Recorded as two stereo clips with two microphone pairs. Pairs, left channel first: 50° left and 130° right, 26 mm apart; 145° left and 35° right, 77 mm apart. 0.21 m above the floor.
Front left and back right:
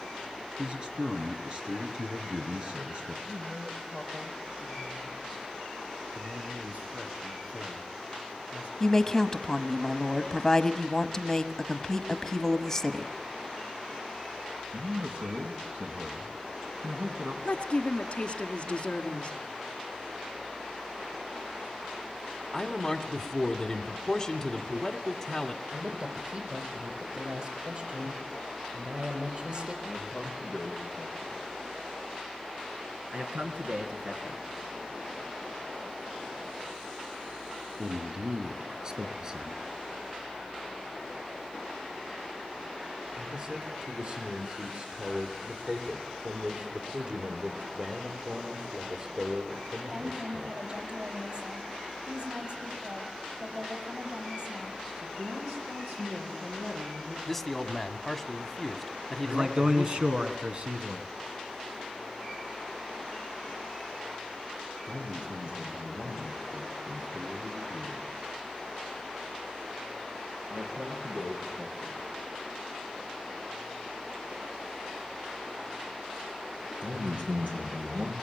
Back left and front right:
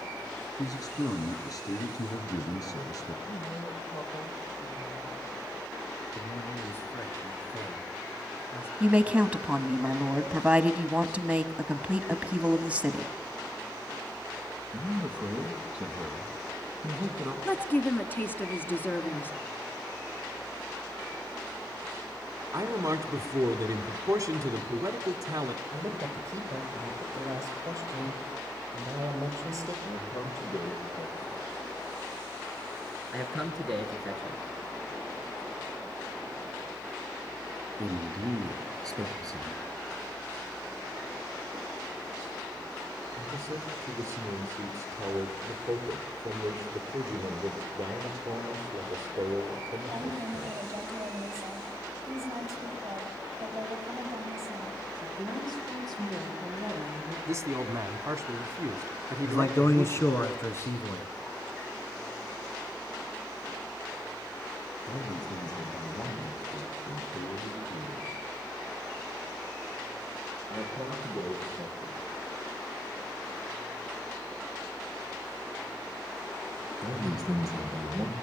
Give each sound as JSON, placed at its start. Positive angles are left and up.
{"t": 0.6, "sound": "a man speaking", "azimuth_deg": 175, "distance_m": 3.0}
{"t": 3.2, "sound": "a woman speaking", "azimuth_deg": 155, "distance_m": 7.5}
{"t": 6.1, "sound": "a man speaking", "azimuth_deg": -160, "distance_m": 3.0}
{"t": 8.8, "sound": "a woman speaking", "azimuth_deg": 15, "distance_m": 1.0}
{"t": 14.7, "sound": "a man speaking", "azimuth_deg": -105, "distance_m": 2.0}
{"t": 17.4, "sound": "a woman speaking", "azimuth_deg": 90, "distance_m": 1.9}
{"t": 22.5, "sound": "a man speaking", "azimuth_deg": -25, "distance_m": 1.2}
{"t": 25.7, "sound": "a woman speaking", "azimuth_deg": -80, "distance_m": 4.0}
{"t": 29.8, "sound": "a man speaking", "azimuth_deg": 130, "distance_m": 5.0}
{"t": 33.1, "sound": "a man speaking", "azimuth_deg": -125, "distance_m": 3.0}
{"t": 37.8, "sound": "a man speaking", "azimuth_deg": -70, "distance_m": 4.0}
{"t": 43.2, "sound": "a man speaking", "azimuth_deg": -85, "distance_m": 3.5}
{"t": 49.9, "sound": "a woman speaking", "azimuth_deg": -85, "distance_m": 7.5}
{"t": 55.0, "sound": "a woman speaking", "azimuth_deg": -130, "distance_m": 9.0}
{"t": 57.3, "sound": "a man speaking", "azimuth_deg": -30, "distance_m": 1.2}
{"t": 59.2, "sound": "a man speaking", "azimuth_deg": -170, "distance_m": 1.8}
{"t": 64.9, "sound": "a man speaking", "azimuth_deg": 175, "distance_m": 6.0}
{"t": 70.5, "sound": "a man speaking", "azimuth_deg": -125, "distance_m": 5.0}
{"t": 76.8, "sound": "a man speaking", "azimuth_deg": -125, "distance_m": 4.5}